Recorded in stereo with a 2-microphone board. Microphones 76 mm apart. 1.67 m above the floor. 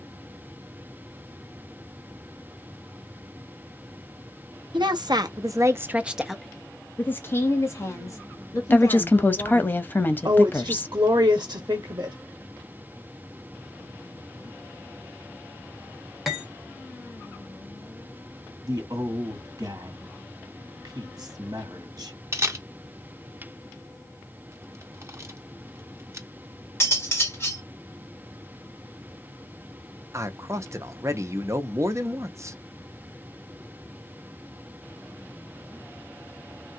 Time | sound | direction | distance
4.7 | a woman speaking | 75° right (ahead or behind) | 0.8 m
8.7 | a woman speaking | 25° left (ahead or behind) | 0.6 m
10.2 | a woman speaking | 65° right (ahead or behind) | 0.6 m
16.3 | cutlery clinking | 5° right (ahead or behind) | 1.0 m
18.6 | a man speaking | 50° right (ahead or behind) | 1.0 m
22.3 | a camera shutter | 40° right (ahead or behind) | 0.7 m
26.8 | cutlery clinking | 35° left (ahead or behind) | 2.0 m
30.1 | a man speaking | 40° right (ahead or behind) | 0.6 m